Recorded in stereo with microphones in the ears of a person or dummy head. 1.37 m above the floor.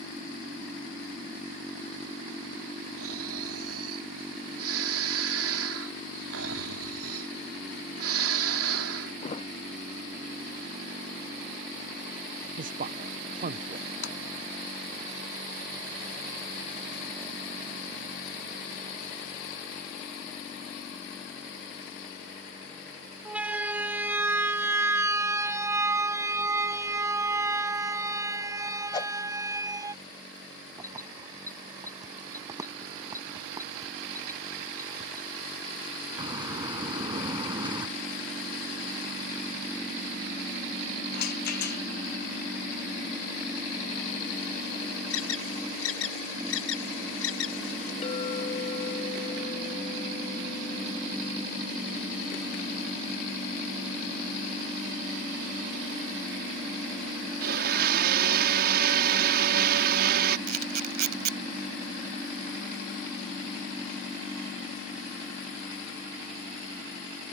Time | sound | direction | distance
3.0 | snoring | 85° right | ?
9.2 | a thud | 35° left (ahead or behind) | ?
12.6 | a man speaking | 45° right (ahead or behind) | ?
14.0 | a splash | 75° left (ahead or behind) | ?
23.2 | a siren | 5° right (ahead or behind) | ?
28.9 | a whoosh | 20° left (ahead or behind) | ?
30.8 | keys jangling | 15° right (ahead or behind) | ?
36.2 | a bird | 25° right (ahead or behind) | ?
41.1 | a rattle | 50° left (ahead or behind) | ?
45.1 | an alarm | 85° left | ?
48.0 | a clink | 40° left (ahead or behind) | ?
57.4 | a blender | 55° right (ahead or behind) | ?
60.5 | a camera shutter | 55° right (ahead or behind) | ?